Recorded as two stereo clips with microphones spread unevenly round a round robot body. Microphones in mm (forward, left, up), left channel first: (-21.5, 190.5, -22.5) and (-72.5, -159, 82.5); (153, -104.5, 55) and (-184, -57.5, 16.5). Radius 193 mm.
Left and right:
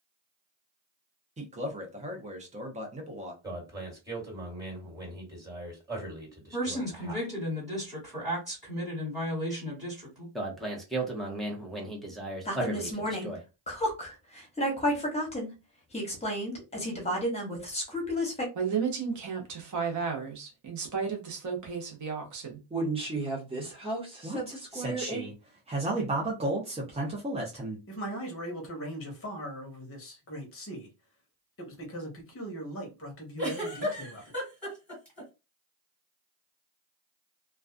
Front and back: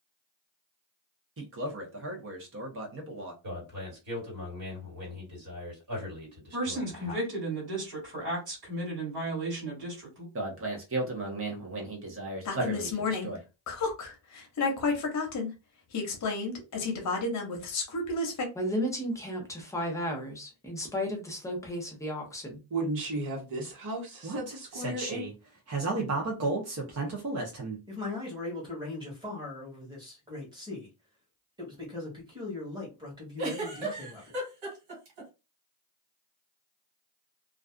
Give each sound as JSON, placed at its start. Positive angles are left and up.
{"t": 1.4, "sound": "a man speaking", "azimuth_deg": 175, "distance_m": 0.8}
{"t": 3.4, "sound": "a man speaking", "azimuth_deg": 170, "distance_m": 1.9}
{"t": 6.5, "sound": "a woman speaking", "azimuth_deg": 165, "distance_m": 1.7}
{"t": 10.3, "sound": "a man speaking", "azimuth_deg": 150, "distance_m": 0.9}
{"t": 12.4, "sound": "a woman speaking", "azimuth_deg": 30, "distance_m": 0.7}
{"t": 18.6, "sound": "a woman speaking", "azimuth_deg": -95, "distance_m": 0.9}
{"t": 22.7, "sound": "a woman speaking", "azimuth_deg": 180, "distance_m": 1.3}
{"t": 24.2, "sound": "a man speaking", "azimuth_deg": 175, "distance_m": 0.7}
{"t": 27.9, "sound": "a man speaking", "azimuth_deg": 100, "distance_m": 1.1}
{"t": 33.4, "sound": "a giggle", "azimuth_deg": 170, "distance_m": 1.8}